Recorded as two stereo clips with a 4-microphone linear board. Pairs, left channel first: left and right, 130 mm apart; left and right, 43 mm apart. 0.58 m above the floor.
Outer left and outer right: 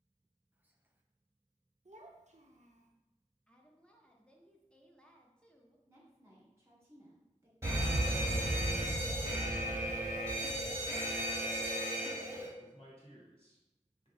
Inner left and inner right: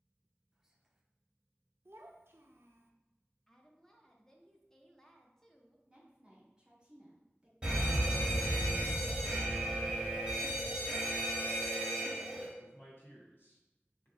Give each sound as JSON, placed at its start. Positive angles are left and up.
{"t": 0.5, "sound": "whispering", "side_deg": -15, "distance_m": 0.7}
{"t": 1.9, "sound": "a child speaking", "side_deg": -65, "distance_m": 0.7}
{"t": 3.5, "sound": "a woman speaking", "side_deg": 10, "distance_m": 0.6}
{"t": 5.9, "sound": "a woman speaking", "side_deg": -20, "distance_m": 2.0}
{"t": 7.6, "sound": "a fire alarm", "side_deg": -25, "distance_m": 1.9}
{"t": 12.6, "sound": "a man speaking", "side_deg": 50, "distance_m": 1.7}